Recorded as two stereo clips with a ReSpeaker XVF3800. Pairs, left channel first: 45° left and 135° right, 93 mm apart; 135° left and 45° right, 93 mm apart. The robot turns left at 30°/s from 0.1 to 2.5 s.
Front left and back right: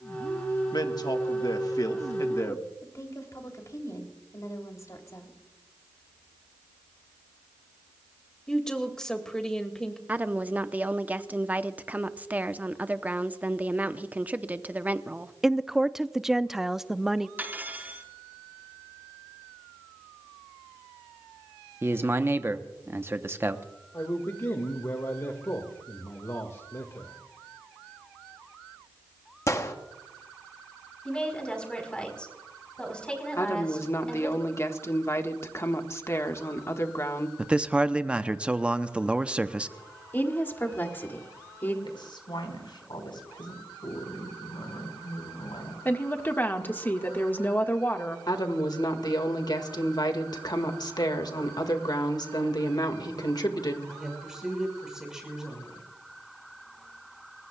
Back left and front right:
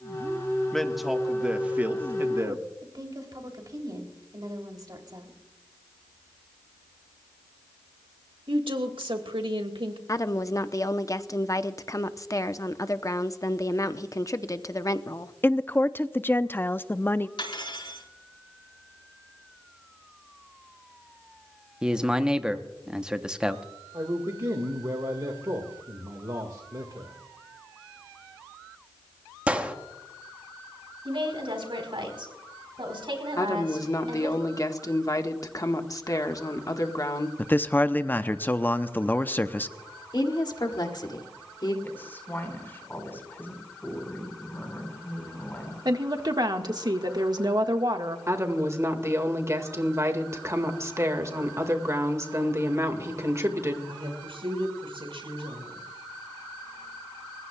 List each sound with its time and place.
0.7 s a man speaking: 55° left, 1.3 m; by 2.6 s straight ahead, 1.3 m
2.8 s a woman speaking: 5° right, 3 m
8.5 s a woman speaking: 35° right, 2 m
10.1 s a woman speaking: 165° left, 0.8 m
15.4 s a woman speaking: 150° left, 0.5 m
17.4 s cutlery clinking: 160° left, 5 m
21.8 s a man speaking: 120° right, 0.8 m
23.9 s a man speaking: 10° right, 1.9 m
29.5 s a gunshot: 20° left, 1.4 m
31.1 s a woman speaking: 30° right, 4.5 m
33.4 s a woman speaking: 100° left, 1.4 m
37.4 s a man speaking: 165° left, 0.6 m
40.1 s a woman speaking: 110° left, 2 m
41.8 s a woman speaking: 70° left, 5 m
45.9 s a woman speaking: 20° right, 1.5 m
48.3 s a woman speaking: 10° left, 1.9 m
53.9 s a woman speaking: 50° right, 6 m